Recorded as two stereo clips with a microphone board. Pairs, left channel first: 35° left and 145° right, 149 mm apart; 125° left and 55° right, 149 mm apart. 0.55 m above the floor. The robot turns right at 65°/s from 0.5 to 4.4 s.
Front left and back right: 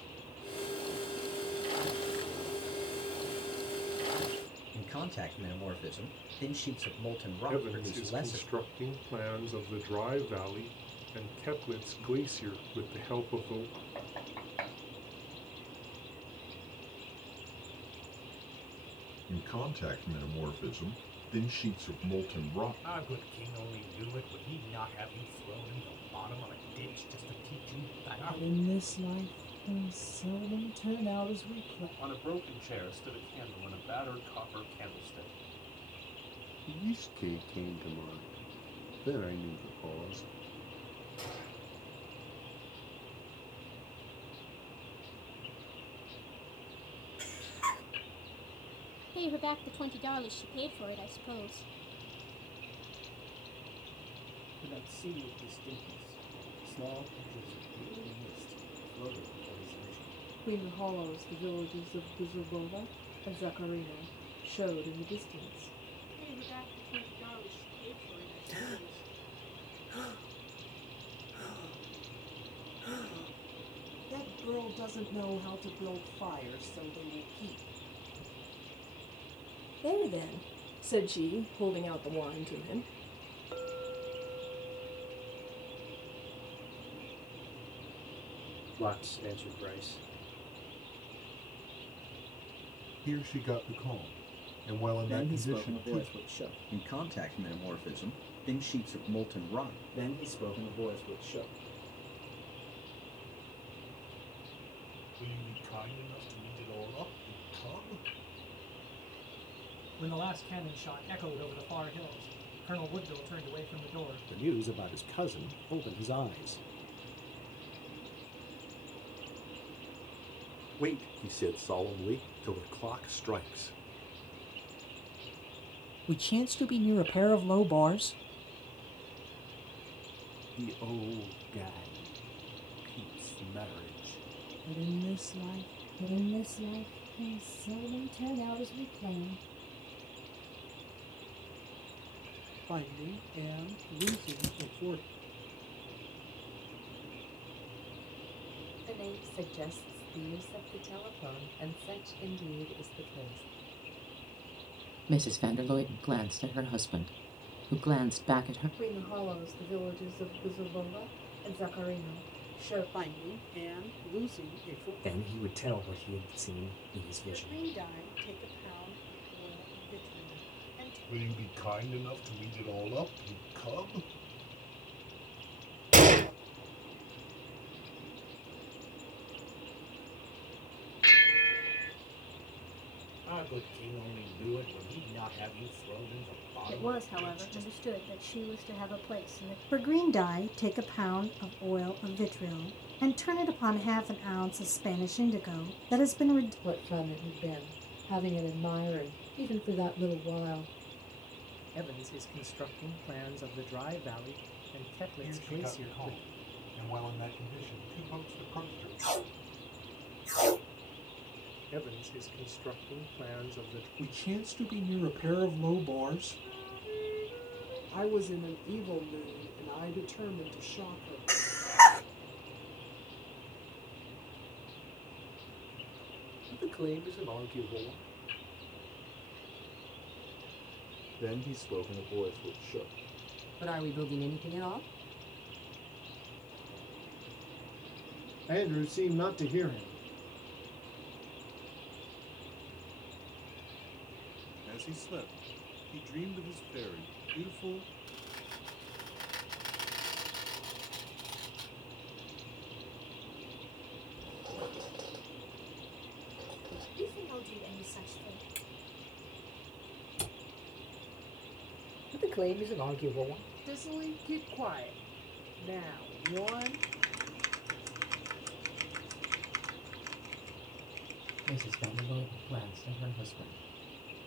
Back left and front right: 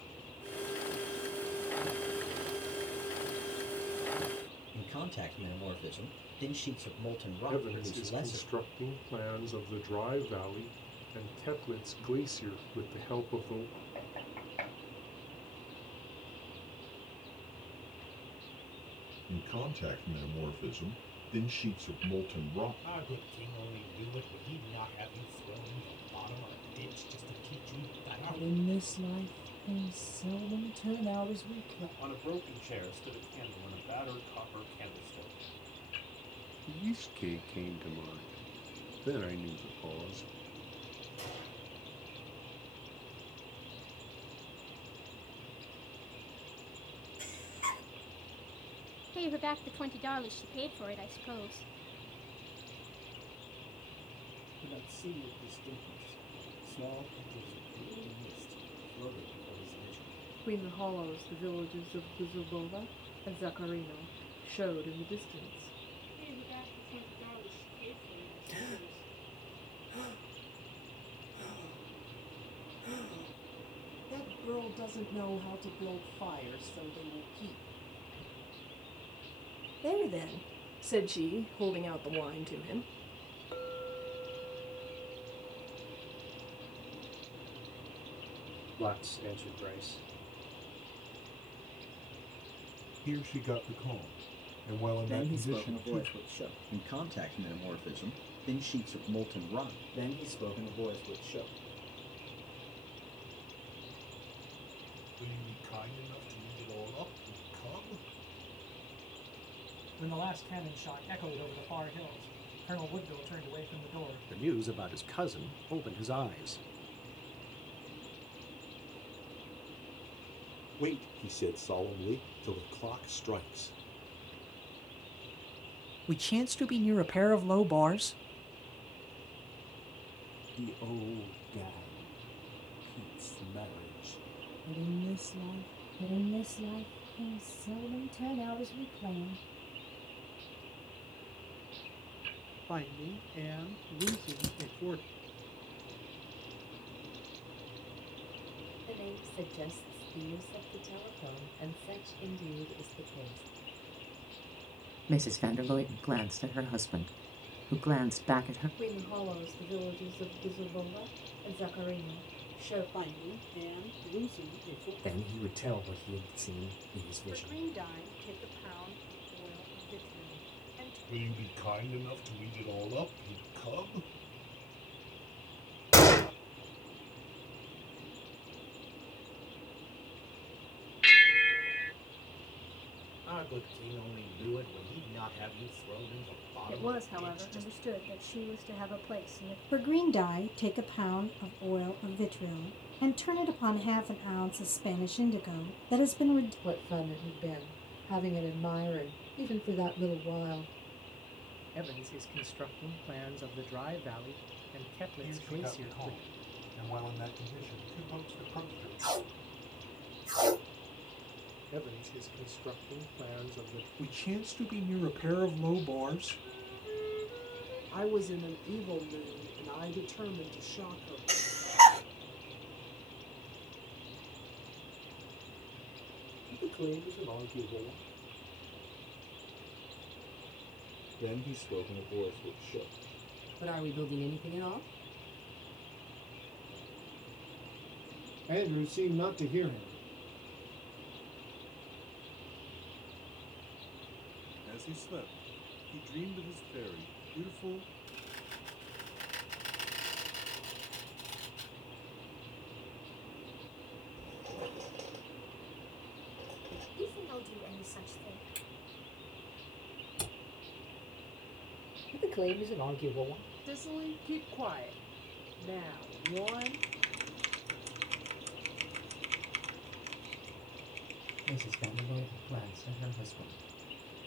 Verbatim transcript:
When contact metamorphism, thin sheets of molten rock Evidence is lesser. constructing plans of the Dry Valley and Teplitz Glacier with the help of the In contact metamorphism, thin sheets of molten rock. I'm good king only do it, would he not have you thrown in the bottom of a ditch just to teach you that? In this life, things seldom turn out as we plan. On a broken chair stood a candle in a battered copper candlestick. The yeast cake came to mind. Then I knew the cause. Pay her back the twenty dollars she paid for it, I suppose. Could not see with distinctness. Small pictures of green mist floated before his vision. Between the hollows, the villages of Guzubova and Zakharino showed in the distance. Pay her back the twenty dollars she paid for it, I suppose. That girl doesn't know how to build fires so they will keep. There then, said she, holding out the wine to him. Lots, answered Bryce. Here she got the call, and while in then that he spoke in a voice which shook. In contact metamorphism, thin sheets of molten rock. Then he spoke in a voice which shook. Will you be kind enough to leave it all up and come? When the last cannon shot echoed over the far hills, Colonel Woodville turned away from the door. The news about his cousin opened his eyes. Wait, he said solemnly, till the clock strikes. We chance to be near a pair of low bars. The old gang, Pete's marriage. But in this life, but in this life, things seldom turn out as we plan. Finding and losing a fortune. The name suggests the use of the telephone, and such indeed is the case. Missus van der Luyden glanced at her husband, who glanced back at her. Between the hollows, the villages of Guzubova and Zakharino showed finding and losing a fortune. Then he would tell what he had seen in his vision. Three dime, take a pound, oil, and bitumen. Will you be kind enough to leave it all up, you cub? Our good king only knew it, would he not have you thrown in the bottom? It was, however, understood that she was to have a place in it. For green dye, take a pound of oil of vitriol, and turn it upon half an ounce of Spanish indigo that has been red. What fun it had been, having an admirer, even for that little while. Evans is constructing plans of the Dry Valley and Teplitz Glacier. And while in that condition, two boats approached her. Evans is constructing plans of the... We chanced to be near a pair of low bars. I was in an evil mood, and I determined to shock her. The claim is inarguable. Then he spoke in a voice which shook. But are we building anything at all? Andrew seemed not to hear him. As he slept, he dreamed of his fairy, beautiful. You think I'll do any such thing? The claim is an arguable one. Cicely, keep quiet. Now, one. Missus van der Luyden glanced at her husband,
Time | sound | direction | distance
4.7 | a man speaking | 100° left | 3 m
7.5 | a man speaking | 150° left | 1.1 m
13.7 | knocking | 95° left | 3 m
19.3 | a man speaking | 30° right | 1.8 m
22.8 | a man speaking | 110° left | 2 m
28.3 | a woman speaking | 70° left | 2.5 m
32.0 | a man speaking | 95° left | 4 m
36.7 | a man speaking | 35° left | 1.1 m
41.2 | a gunshot | 85° left | 3.5 m
47.2 | breathing | 115° left | 2 m
49.1 | a woman speaking | 50° left | 0.7 m
54.6 | a man speaking | 100° left | 2.5 m
60.5 | a woman speaking | 50° left | 1.0 m
66.2 | a woman speaking | 105° left | 3 m
68.5 | a gasp | 100° left | 1.9 m
74.1 | a woman speaking | 75° left | 3 m
78.2 | a whoosh | 110° left | 1.0 m
79.8 | a woman speaking | 30° left | 1.3 m
83.5 | a clink | 80° left | 0.9 m
88.8 | a man speaking | 75° left | 4 m
93.0 | a man speaking | 95° left | 3 m
95.1 | a man speaking | 110° right | 0.8 m
96.7 | a man speaking | 15° right | 1.2 m
99.9 | a man speaking | 70° left | 3 m
105.2 | a man speaking | 65° left | 2 m
110.0 | a man speaking | 60° left | 3.5 m
114.3 | a man speaking | 30° left | 1.0 m
120.8 | a man speaking | 110° left | 1.0 m
126.1 | a man speaking | 35° left | 0.7 m
130.6 | a man speaking | 105° left | 0.9 m
134.7 | a woman speaking | 60° right | 0.8 m
136.0 | a woman speaking | 45° left | 2.5 m
142.7 | a woman speaking | 160° right | 0.9 m
144.0 | a crack | 5° left | 1.8 m
148.9 | a woman speaking | 100° left | 3 m
155.1 | a woman speaking | 115° right | 0.8 m
158.8 | a woman speaking | 100° left | 3 m
162.9 | a woman speaking | 125° left | 1.2 m
165.0 | a man speaking | 70° left | 3 m
167.3 | a woman speaking | 25° left | 2.0 m
171.1 | a man speaking | 95° left | 2.5 m
175.9 | a gunshot | 165° right | 0.8 m
181.0 | a bell | 30° left | 0.5 m
183.3 | a man speaking | 65° left | 2.5 m
186.7 | a woman speaking | 5° right | 1.4 m
189.7 | a woman speaking | 95° left | 0.9 m
196.6 | a woman speaking | 60° left | 2.5 m
201.8 | a man speaking | 15° left | 1.0 m
205.2 | a man speaking | 70° left | 4.5 m
209.0 | tape being pulled | 5° left | 1.3 m
211.7 | a man speaking | 25° right | 1.5 m
214.0 | a man speaking | 135° right | 1.2 m
216.4 | a flute | 65° left | 2 m
217.9 | a woman speaking | 65° left | 2 m
221.3 | breathing | 35° right | 0.9 m
226.5 | a man speaking | 120° left | 1.4 m
231.2 | a man speaking | 115° left | 1.2 m
233.6 | a man speaking | 100° left | 3 m
238.5 | a man speaking | 20° right | 1.3 m
244.7 | a man speaking | 55° right | 1.2 m
248.1 | a squeak | 95° left | 3.5 m
254.2 | a squeak | 90° right | 0.9 m
257.0 | a woman speaking | 55° left | 3 m
258.6 | a camera shutter | 70° left | 2.5 m
262.1 | a man speaking | 110° left | 3 m
263.7 | a woman speaking | 100° right | 1.3 m
266.2 | typing on a keyboard | 80° right | 0.5 m
271.5 | a woman speaking | 90° left | 3.5 m